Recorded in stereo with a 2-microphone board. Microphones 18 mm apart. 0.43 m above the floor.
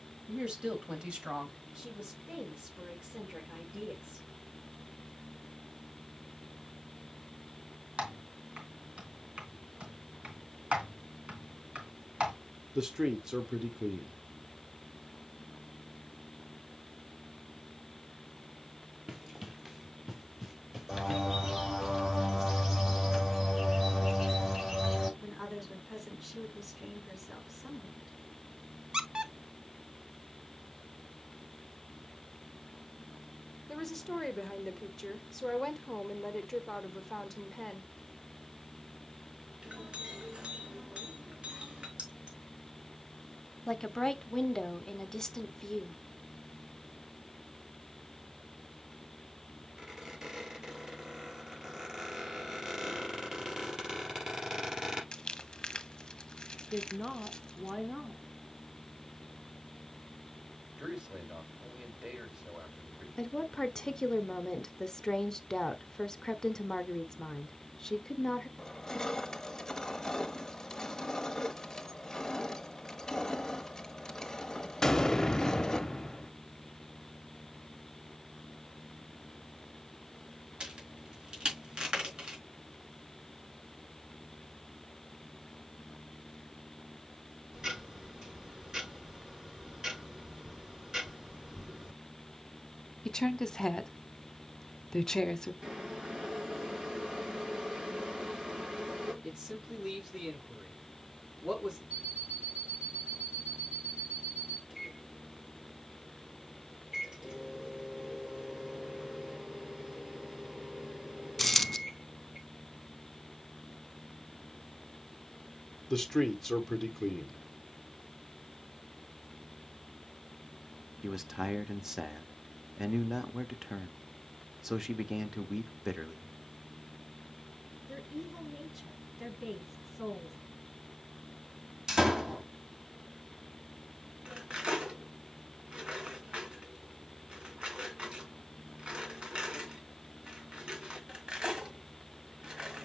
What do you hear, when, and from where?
0.3 s a woman speaking: 45° right (ahead or behind), 3 m; by 1.6 s 65° right (ahead or behind), 3 m
1.7 s a woman speaking: 55° right (ahead or behind), 5.5 m
8.0 s typing on a keyboard: 80° right, 3.5 m
12.8 s a man speaking: 30° right (ahead or behind), 0.9 m
19.1 s running footsteps: 30° right (ahead or behind), 1.8 m; by 21.9 s 15° right (ahead or behind), 4 m
20.9 s a bird: 30° right (ahead or behind), 6 m
25.2 s a woman speaking: 15° right (ahead or behind), 5.5 m
28.9 s a squeak: 45° right (ahead or behind), 1.0 m
33.7 s a woman speaking: 10° left (ahead or behind), 1.3 m
39.6 s a clink: 60° right (ahead or behind), 3.5 m
42.0 s keys jangling: 75° right (ahead or behind), 2.5 m
43.7 s a woman speaking: 30° left (ahead or behind), 1.0 m
49.8 s a squeak: 40° right (ahead or behind), 4 m
55.1 s crumpling: 45° left (ahead or behind), 1.0 m
56.7 s a woman speaking: 5° right (ahead or behind), 0.8 m
60.8 s a man speaking: 40° right (ahead or behind), 2.5 m
63.2 s a woman speaking: 30° left (ahead or behind), 1.0 m
68.6 s crushing: 30° left (ahead or behind), 1.0 m
74.8 s an explosion: 30° left (ahead or behind), 0.6 m
80.6 s a crack: 55° right (ahead or behind), 4.5 m
87.5 s ticking: 40° right (ahead or behind), 6.5 m
93.0 s a woman speaking: 30° left (ahead or behind), 1.0 m
95.6 s boiling: 55° right (ahead or behind), 5 m
99.2 s a man speaking: 45° right (ahead or behind), 5.5 m
101.9 s an alarm clock: 45° right (ahead or behind), 2.5 m
104.7 s a microwave: 40° right (ahead or behind), 6.5 m
111.4 s a dropped coin: 5° left (ahead or behind), 0.8 m
115.9 s a man speaking: 5° left (ahead or behind), 1.1 m
121.0 s a man speaking: 20° right (ahead or behind), 0.7 m
127.9 s a woman speaking: 15° right (ahead or behind), 5 m
131.9 s a door slam: 35° right (ahead or behind), 1.9 m
134.2 s cutlery clinking: 60° right (ahead or behind), 2.5 m
141.1 s cutlery clinking: 50° right (ahead or behind), 1.6 m